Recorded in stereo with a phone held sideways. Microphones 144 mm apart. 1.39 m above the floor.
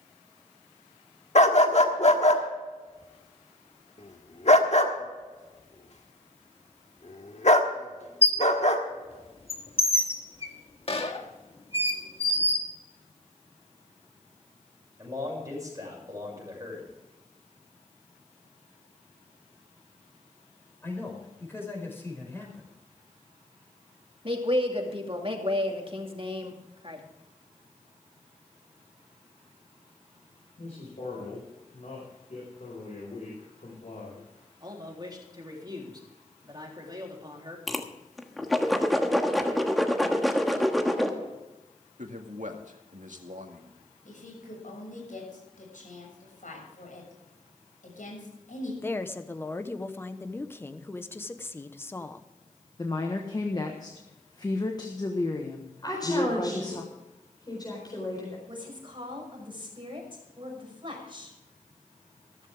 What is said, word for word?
And long distaff belonged to the herd. I know, because I have seen it happen. Make way, good people, make way in the king's name, cried. Missus Bartle, not yet thoroughly awake, complied. Alma wished to refuse, but I prevailed upon her. Could have wept in his longing. If he could only get the chance to fight for it against any... There, said the Lord, you will find the new king who is to succeed Saul. The miner came next, fevered to delirium. I challenge you, he ejaculated. Was his call of the spirit or of the flesh?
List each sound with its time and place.
1.4 s a dog barking: 55° left (ahead or behind), 1.4 m
8.2 s a squeak: 45° left (ahead or behind), 1.6 m
15.0 s a man speaking: 25° right (ahead or behind), 7 m
20.8 s a man speaking: 15° left (ahead or behind), 5 m
24.2 s a woman speaking: 40° right (ahead or behind), 2.5 m
30.6 s a man speaking: 65° left (ahead or behind), 6 m
34.6 s a man speaking: 30° right (ahead or behind), 3.5 m
37.7 s a whoosh: centre (ahead or behind), 1.3 m
42.0 s a man speaking: 65° right (ahead or behind), 2 m
44.0 s a woman speaking: 70° left (ahead or behind), 7 m
48.8 s a woman speaking: 15° left (ahead or behind), 1.0 m
52.8 s a woman speaking: 30° left (ahead or behind), 1.4 m
55.8 s a woman speaking: 30° left (ahead or behind), 4.5 m
58.5 s a woman speaking: 35° right (ahead or behind), 5.5 m